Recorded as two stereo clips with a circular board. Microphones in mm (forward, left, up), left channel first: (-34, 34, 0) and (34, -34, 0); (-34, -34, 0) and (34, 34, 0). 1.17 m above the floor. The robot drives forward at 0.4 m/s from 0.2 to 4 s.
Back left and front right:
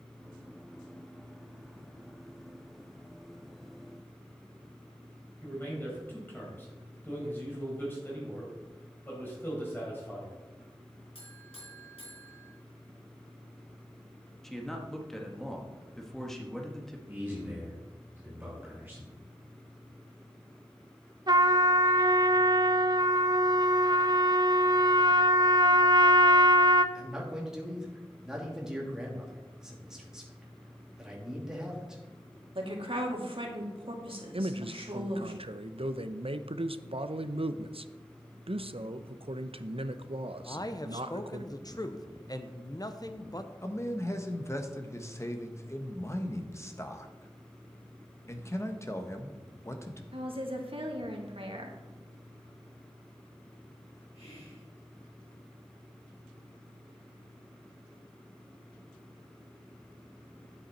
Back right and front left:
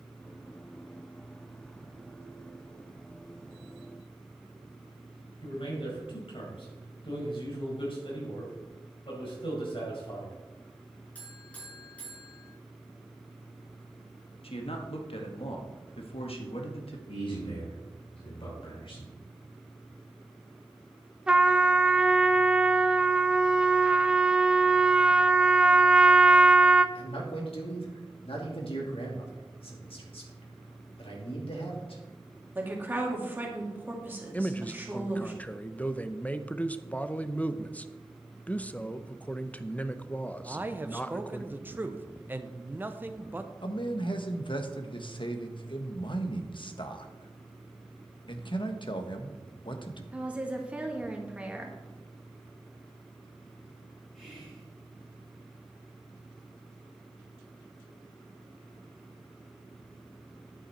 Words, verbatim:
He remained there for two terms, doing his usual good steady work, but was still dissatisfied. She had not looked at it long before she wetted the tip. Easy, man, said Bob Patterson. I'm not going to do either, not even dear grandmother, said Mister Smith. But I need to have it. Like a crowd of frightened porpoises. Images, on the contrary, though they may produce bodily movements, do so according to mnemic laws. I have spoken the truth, and nothing but... A man has invested his savings in mining stock. And can I tell him what to do? Wells is a failure in prayer.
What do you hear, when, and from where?
5.4 s a man speaking: 155° right, 5.5 m
11.2 s a buzzer: 150° left, 4 m
14.4 s a man speaking: 140° right, 1.4 m
17.1 s a man speaking: 120° right, 5 m
21.3 s a trumpet: 30° right, 0.5 m
26.9 s a man speaking: 130° right, 2.5 m
32.5 s a woman speaking: 25° right, 2 m
34.3 s a man speaking: 60° right, 0.6 m
40.5 s a man speaking: 105° left, 0.8 m
43.6 s a man speaking: 165° right, 1.1 m
50.1 s a woman speaking: 30° right, 1.8 m
54.1 s whispering: 140° left, 4 m